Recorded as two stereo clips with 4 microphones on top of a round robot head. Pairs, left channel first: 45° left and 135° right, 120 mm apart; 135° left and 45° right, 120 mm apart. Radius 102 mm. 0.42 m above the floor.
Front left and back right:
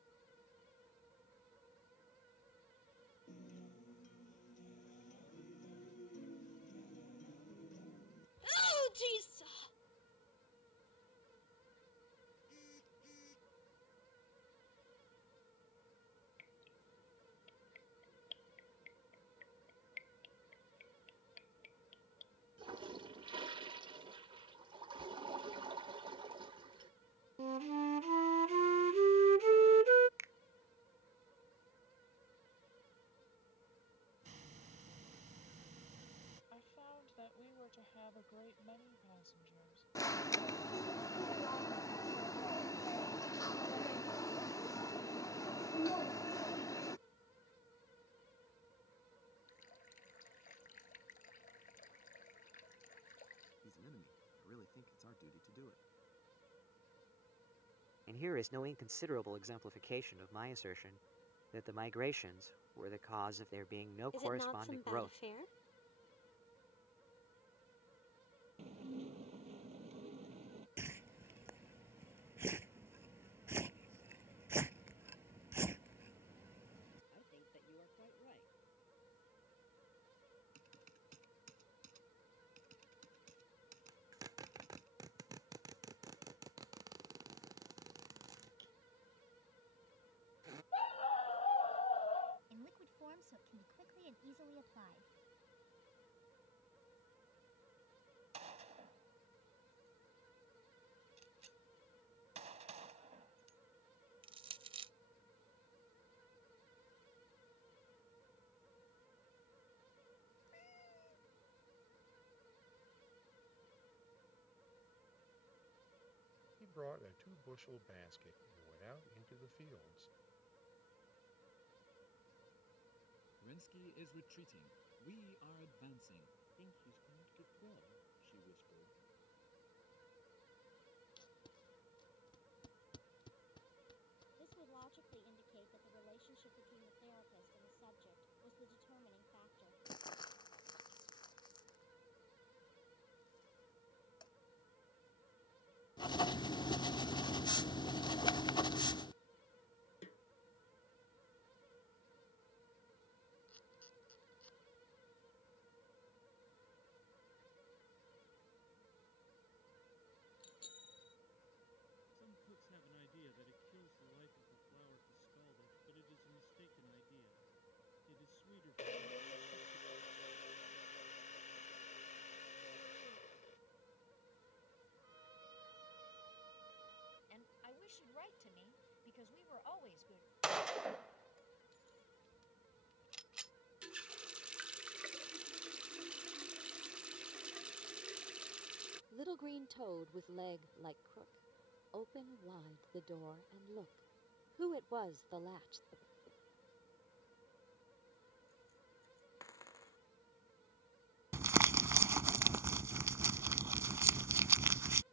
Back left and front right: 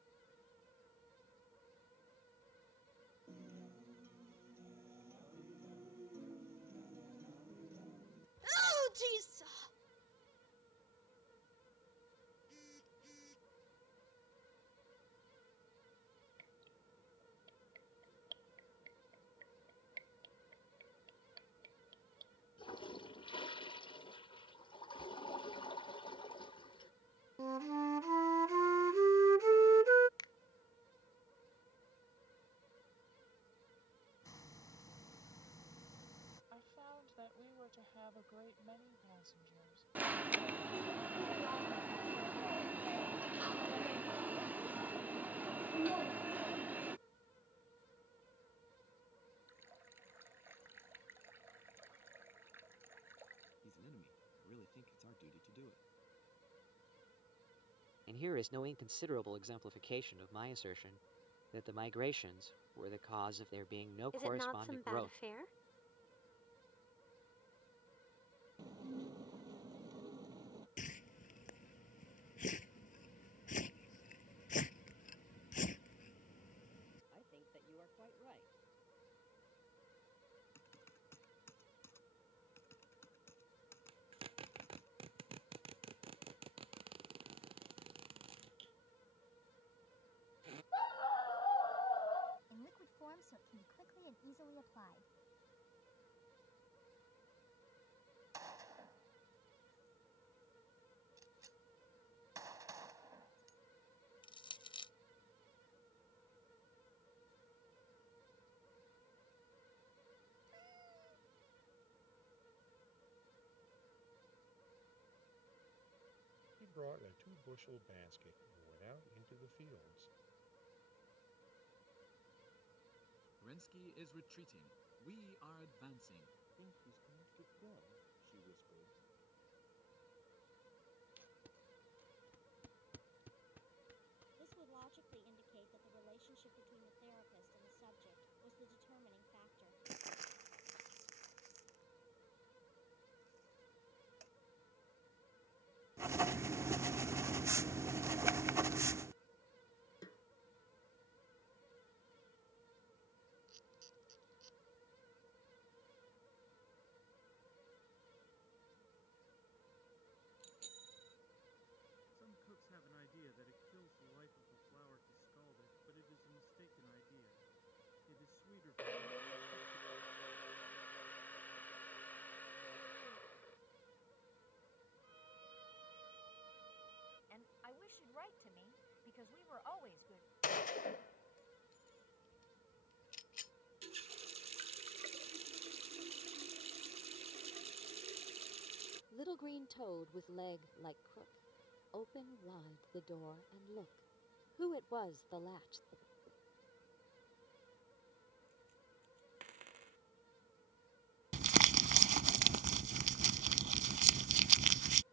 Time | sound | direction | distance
3.3 | a guitar | 30° left | ?
8.4 | a shout | 10° left | ?
12.5 | a phone buzzing | 45° left | ?
16.4 | dripping | 15° left | ?
22.6 | a toilet flushing | straight behind | ?
27.4 | a flute | 110° right | ?
30.2 | a finger snap | 165° left | ?
34.2 | a hiss | 160° right | ?
36.5 | a woman speaking | 5° left | ?
40.0 | an alarm | 20° left | ?
49.5 | a running tap | 30° left | ?
53.6 | a man speaking | 105° left | ?
58.1 | a man speaking | 75° right | ?
64.1 | a woman speaking | 60° left | ?
68.6 | dishes clattering | 105° right | ?
70.8 | a whoosh | 150° left | ?
77.1 | a woman speaking | 40° left | ?
80.5 | typing on a keyboard | 150° right | ?
83.9 | a zipper | 80° right | ?
90.7 | a dog barking | 80° left | ?
92.5 | a woman speaking | 155° right | ?
98.3 | a gunshot | 105° right | ?
104.2 | crushing | straight behind | ?
110.3 | a cat meowing | 15° left | ?
116.6 | a man speaking | 50° right | ?
123.4 | a man speaking | 50° left | ?
126.6 | a man speaking | 20° left | ?
131.2 | tape being pulled | 25° left | ?
134.4 | a woman speaking | 5° right | ?
139.8 | crumpling | 15° right | ?
146.0 | writing | 15° left | ?
150.0 | a snare drum | 75° left | ?
153.5 | a camera shutter | 35° right | ?
160.4 | a bicycle bell | 10° right | ?
162.2 | a man speaking | 65° left | ?
168.8 | a blender | 60° left | ?
175.0 | a violin | 85° right | ?
177.3 | a woman speaking | 65° left | ?
180.4 | a gunshot | 135° left | ?
183.8 | a running tap | 60° right | ?
189.1 | a woman speaking | straight behind | ?
195.9 | a dropped coin | 25° right | ?
201.3 | crumpling | 70° right | ?